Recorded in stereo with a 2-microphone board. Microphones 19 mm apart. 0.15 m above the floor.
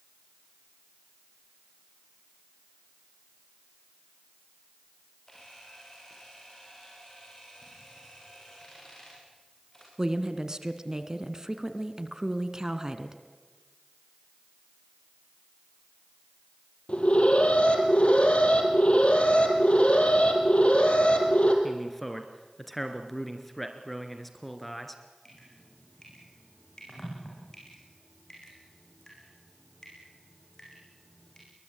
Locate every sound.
5.3 s a camera shutter: 25° left (ahead or behind), 7 m
10.0 s a woman speaking: 30° right (ahead or behind), 1.7 m
16.9 s an alarm: 70° left (ahead or behind), 3.5 m
21.6 s a man speaking: 5° left (ahead or behind), 2 m
25.2 s dripping: 25° left (ahead or behind), 8.5 m